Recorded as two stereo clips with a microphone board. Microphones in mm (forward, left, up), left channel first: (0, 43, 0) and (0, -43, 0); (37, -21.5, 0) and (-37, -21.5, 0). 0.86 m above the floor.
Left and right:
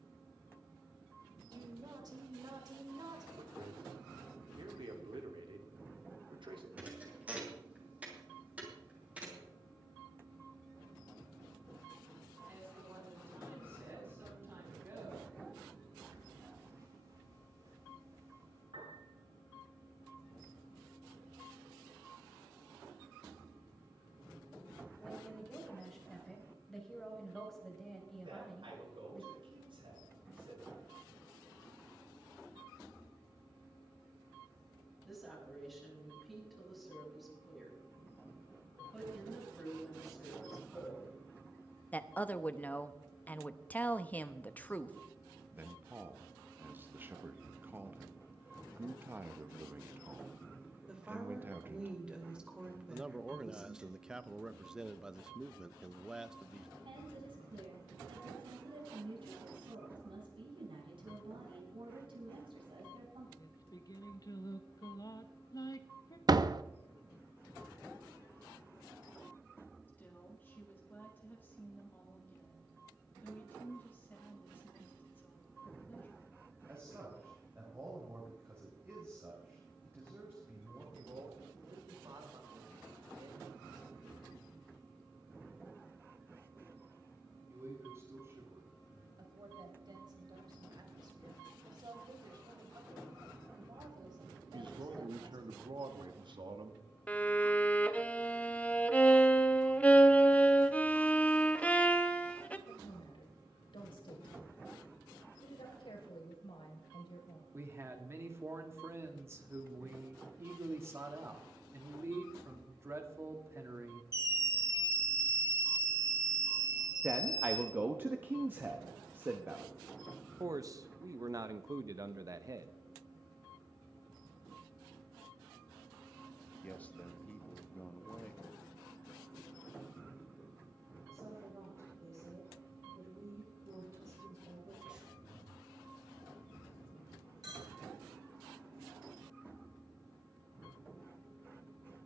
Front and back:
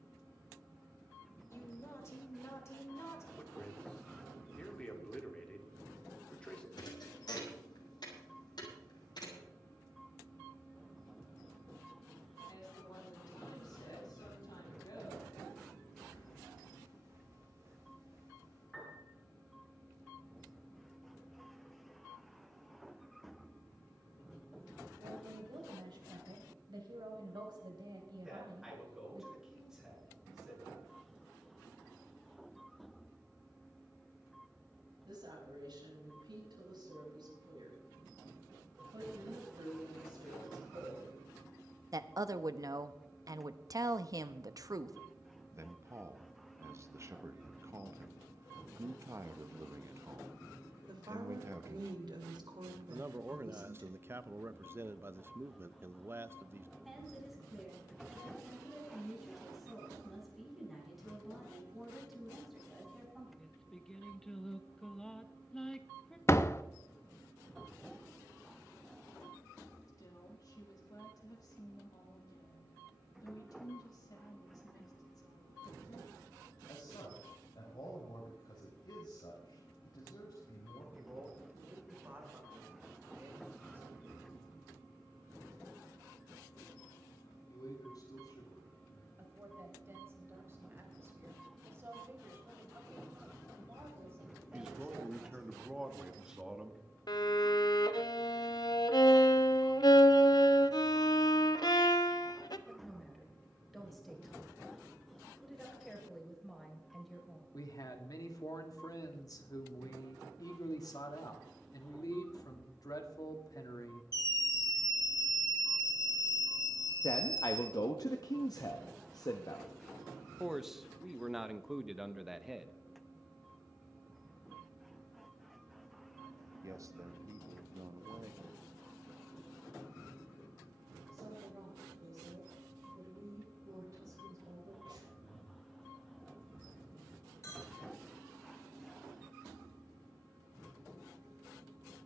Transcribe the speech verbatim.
You naughty, naughty, naughty. Nearly obliterated. Retraceable. As the one who said some time ago. The hero invokes the dead in running. I will go to the king's head instead of... This operation repeat till the syrup is clear. Put in the fruit and the syrup is cold. That other would know and would tell him the truth. Then Paul, as the shepherd called him, grew tired of living at home. The farmer went out and of his corn. The number organized and the capital represented by this movement in the last of these. Hence it is clear that secular and neutral souls must be united to a body in order to exercise their function. It's beginning to look a lot like. Still, she was glad to have seen them all again, though a tinge of sadness mixed itself with her. As such, and all the more because it is such, it deserves to be more evolved. fifty-five hundred. You could still shiver. Athwart that dense and darksome atmosphere, I saw figures running up and down, marvelous and he's going to return to Broadway if you saw them. But no matter. Don't stay too long. Put it up carefully with mine and your own. We had many foreign friends whom we eagerly sought out and relieved from dreadful penury. Then I will go to the king's head, said Bella. Of course, we were not included under that head. Yes, then people have gone away. Something wrong, they say, but we were husbands already.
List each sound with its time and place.
1.5 s a woman speaking: 55° right, 3.5 m
3.4 s a man speaking: 75° right, 2.5 m
6.8 s a thud: 15° right, 3 m
12.5 s a woman speaking: 30° right, 7.5 m
16.0 s footsteps: 125° right, 6.5 m; by 18.6 s 140° right, 6 m
18.7 s a piano: 90° right, 5.5 m
25.0 s a woman speaking: 175° left, 4 m
28.2 s a man speaking: 95° right, 9.5 m
35.1 s a woman speaking: straight behind, 7 m
41.9 s a woman speaking: 160° left, 0.8 m
45.5 s a man speaking: 150° right, 1.0 m
50.9 s a woman speaking: 170° right, 2.5 m
52.9 s a man speaking: 165° right, 0.6 m
56.8 s a woman speaking: 95° right, 6 m
63.4 s singing: 80° left, 0.9 m
66.3 s a door slam: 55° right, 0.6 m
69.9 s a woman speaking: 25° left, 1.9 m
76.7 s a man speaking: 30° right, 3.5 m
81.0 s a man speaking: 120° right, 4 m
87.5 s a man speaking: 35° right, 9 m
89.2 s a woman speaking: 125° right, 4 m
94.5 s a man speaking: 100° right, 1.6 m
97.1 s a violin: 20° left, 0.8 m
102.7 s a woman speaking: 90° left, 4 m
107.5 s a man speaking: 35° right, 2 m
114.1 s a scream: 35° right, 2.5 m
117.0 s a man speaking: 25° right, 1.0 m
120.4 s a man speaking: 100° right, 0.8 m
126.4 s a man speaking: 160° left, 0.9 m
131.1 s a woman speaking: 140° right, 4.5 m
134.8 s breathing: 170° right, 6 m
137.4 s a clink: 50° right, 5 m